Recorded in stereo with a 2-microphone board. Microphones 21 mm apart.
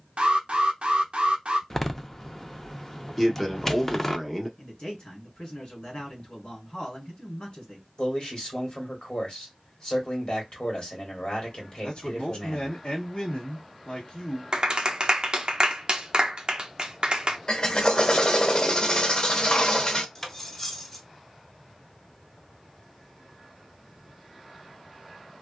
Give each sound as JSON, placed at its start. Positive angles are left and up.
{"t": 0.2, "sound": "an alarm", "side_deg": -65, "distance_m": 0.7}
{"t": 1.7, "sound": "a door slam", "side_deg": 20, "distance_m": 0.5}
{"t": 3.2, "sound": "a man speaking", "side_deg": 10, "distance_m": 1.0}
{"t": 4.6, "sound": "a man speaking", "side_deg": 55, "distance_m": 2.0}
{"t": 8.0, "sound": "a man speaking", "side_deg": 50, "distance_m": 1.7}
{"t": 11.8, "sound": "a man speaking", "side_deg": 50, "distance_m": 1.0}
{"t": 14.5, "sound": "a clap", "side_deg": -45, "distance_m": 0.7}
{"t": 17.5, "sound": "a drill", "side_deg": 40, "distance_m": 0.6}
{"t": 20.1, "sound": "cutlery clinking", "side_deg": 25, "distance_m": 0.6}